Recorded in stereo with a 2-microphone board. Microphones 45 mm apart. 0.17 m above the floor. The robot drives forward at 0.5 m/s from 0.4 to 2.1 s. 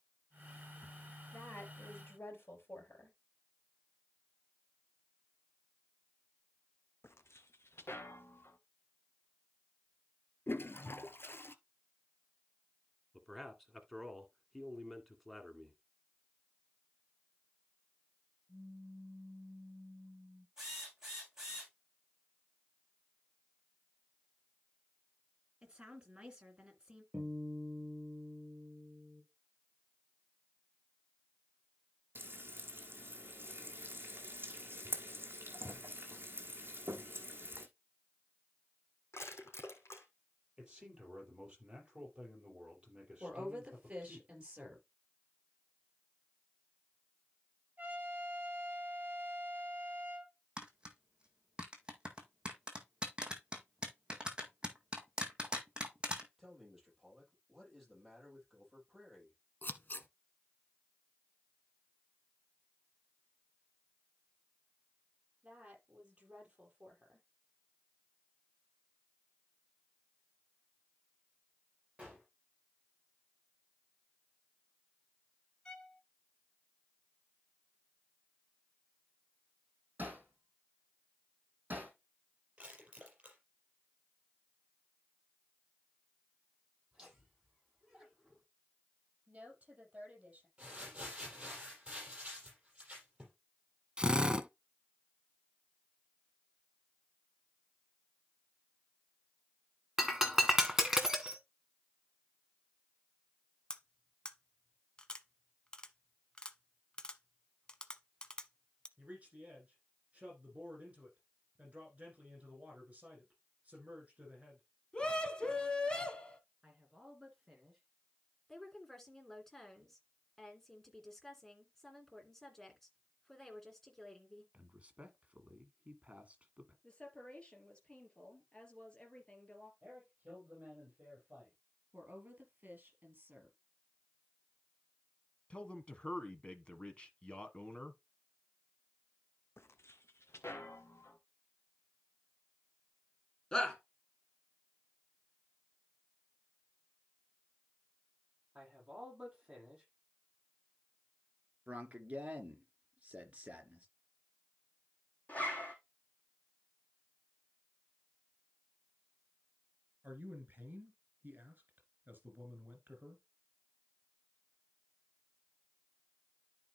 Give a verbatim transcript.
That is dreadful for her. But perhaps, after all, he only meant to flatter me. It sounds nicer than it seems. It seemed to her the most natural thing in the world to make a pour over the fish and serve. Tell me, Mister Pollock, what is the matter with Gopher Prairie? That was dreadful for her. Note to the third edition. You reach the edge, shove the board into it, then drop gently into the water beside it, submerged to the head. I have all but finished. They were conversing in low tones, and seemed to be discussing some important subject, for they were gesticulating the... And respectfully, he passed the... The separation was painful, as was everything belonging... Eric killed the men in fair fight. Pour over the fish and serve. Tell them to hurry, begged the rich yacht owner. Ah! I have all but finished. Drunk again, said Sadness. Are you in pain? He asked, as the woman went to her.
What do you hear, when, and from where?
1.3 s a woman speaking: 60° left (ahead or behind), 3.5 m
7.0 s footsteps: 65° left (ahead or behind), 0.6 m; by 8.6 s 55° left (ahead or behind), 2 m
10.5 s a toilet flushing: 60° left (ahead or behind), 0.7 m
13.1 s a man speaking: 5° left (ahead or behind), 2 m
18.5 s a pop: 45° left (ahead or behind), 2.5 m
20.6 s a drill: 10° right (ahead or behind), 6 m
25.6 s a woman speaking: 20° right (ahead or behind), 2.5 m
27.1 s a guitar: 35° right (ahead or behind), 7 m
32.1 s frying: 55° right (ahead or behind), 1.4 m
39.1 s crushing: 75° left (ahead or behind), 3 m
40.6 s a man speaking: 20° right (ahead or behind), 5 m
43.2 s a woman speaking: 25° right (ahead or behind), 4 m
47.8 s a trumpet: 40° right (ahead or behind), 4 m
50.6 s tapping: 20° right (ahead or behind), 1.8 m
56.4 s a man speaking: 5° right (ahead or behind), 5.5 m
59.6 s scissors: 50° left (ahead or behind), 1.0 m
65.4 s a woman speaking: 25° right (ahead or behind), 4 m
72.0 s a gunshot: 20° right (ahead or behind), 8 m
75.7 s a violin: 15° left (ahead or behind), 1.3 m
80.0 s hammering: 45° right (ahead or behind), 3.5 m
82.6 s crushing: 25° right (ahead or behind), 4.5 m
86.9 s laughter: 10° right (ahead or behind), 7.5 m
89.3 s a woman speaking: 30° right (ahead or behind), 4.5 m
90.6 s crumpling: 20° right (ahead or behind), 5.5 m
94.0 s a drill: 20° right (ahead or behind), 0.7 m
100.0 s breaking glass: 10° right (ahead or behind), 2.0 m
103.7 s cutlery clinking: 20° left (ahead or behind), 0.9 m
109.0 s a man speaking: 30° right (ahead or behind), 7.5 m
114.9 s a scream: 20° left (ahead or behind), 1.1 m
116.6 s a man speaking: 5° right (ahead or behind), 2.5 m
118.5 s a woman speaking: 5° left (ahead or behind), 2.5 m
124.5 s a man speaking: 30° right (ahead or behind), 1.5 m
126.8 s a woman speaking: 25° left (ahead or behind), 3 m
129.8 s a man speaking: 30° right (ahead or behind), 5 m
131.9 s a woman speaking: 40° right (ahead or behind), 3 m
135.5 s a man speaking: 25° left (ahead or behind), 1.0 m
139.6 s footsteps: 70° left (ahead or behind), 0.6 m; by 141.2 s 80° left, 2.5 m
143.5 s a shout: 15° left (ahead or behind), 2 m
148.6 s a man speaking: 15° right (ahead or behind), 5 m
151.7 s a man speaking: 30° right (ahead or behind), 2 m
155.3 s a zipper: 35° left (ahead or behind), 3 m
160.0 s a man speaking: 45° right (ahead or behind), 2 m